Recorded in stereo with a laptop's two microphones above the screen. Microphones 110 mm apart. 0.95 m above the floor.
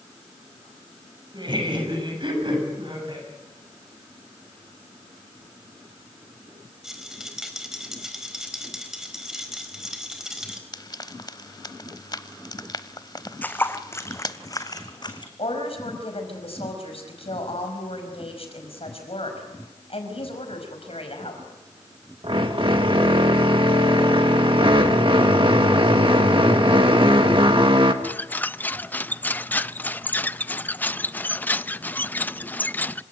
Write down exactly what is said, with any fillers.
Okay. Orders were given to the soldiers to kill all who were engaged in such work, and these orders were carried out.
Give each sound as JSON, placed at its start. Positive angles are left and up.
{"t": 1.3, "sound": "laughter", "side_deg": -45, "distance_m": 6.0}
{"t": 6.8, "sound": "a rattle", "side_deg": -5, "distance_m": 4.5}
{"t": 10.7, "sound": "frying", "side_deg": 40, "distance_m": 1.1}
{"t": 13.4, "sound": "footsteps", "side_deg": 15, "distance_m": 2.5}
{"t": 15.4, "sound": "a woman speaking", "side_deg": 60, "distance_m": 5.0}
{"t": 22.2, "sound": "a drill", "side_deg": -50, "distance_m": 1.6}
{"t": 28.0, "sound": "a squeak", "side_deg": 15, "distance_m": 0.5}